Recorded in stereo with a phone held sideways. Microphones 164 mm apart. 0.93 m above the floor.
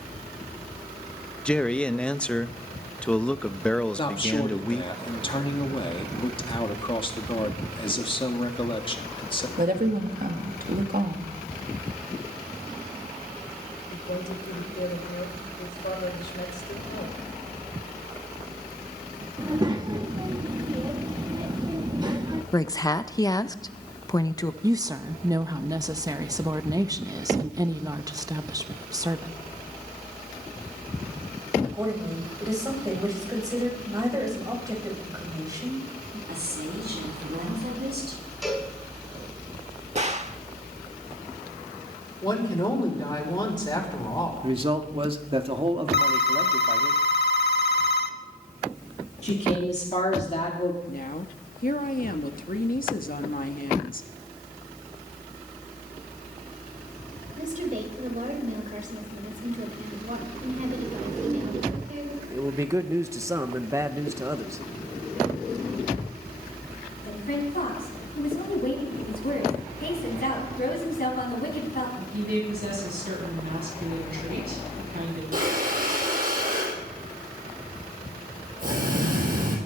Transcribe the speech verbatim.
Jerry, in answer to a look of Beryl's, began to weep. And turning away, looked out across the garden as if some recollection had set. Let everyone come to look on. Greg's hat, he asked, pointing to a... You, sir, know how necessary subordination is in any large establishment of servant. Accordingly, it is something which is considered neither as an object of inclination, a sage and philanthropist. One can only die once, after all. The result was that the whole of the money collected by him... She came as far as that hope now. Here I am with three nieces on my hands. Mister Bate, the watermill Carson has been to a pound of water, inhabited by a female. It will be good news to some and bad news to others. Then Fred Fox, who was only waiting for his words, hastens out, throws himself on the wicked falcon. He may possess a certain masculine trait, kind of...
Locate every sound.
1.4 s a man speaking: 5° left (ahead or behind), 0.5 m
4.0 s a man speaking: 30° left (ahead or behind), 1.6 m
9.6 s a woman speaking: 60° right (ahead or behind), 1.8 m
13.9 s a woman speaking: 80° left, 3 m
19.4 s a child speaking: 25° right (ahead or behind), 0.7 m
22.5 s a woman speaking: 20° left (ahead or behind), 0.7 m
24.6 s a woman speaking: 25° right (ahead or behind), 0.8 m
31.6 s a woman speaking: 25° right (ahead or behind), 5 m
36.3 s a woman speaking: 75° right (ahead or behind), 8 m
38.4 s a cowbell: centre (ahead or behind), 5 m
40.0 s a gunshot: 45° right (ahead or behind), 1.0 m
42.2 s a woman speaking: 30° left (ahead or behind), 3.5 m
44.4 s a man speaking: 35° right (ahead or behind), 1.7 m
45.9 s a phone ringing: 85° left, 1.1 m
49.2 s a woman speaking: 40° left (ahead or behind), 2 m
50.9 s a woman speaking: 60° left (ahead or behind), 1.2 m
57.4 s a woman speaking: 50° right (ahead or behind), 4.5 m
62.3 s a man speaking: 20° right (ahead or behind), 0.9 m
67.0 s a woman speaking: 65° left (ahead or behind), 7 m
72.0 s a woman speaking: 70° right (ahead or behind), 9 m
75.3 s breathing: 60° right (ahead or behind), 5 m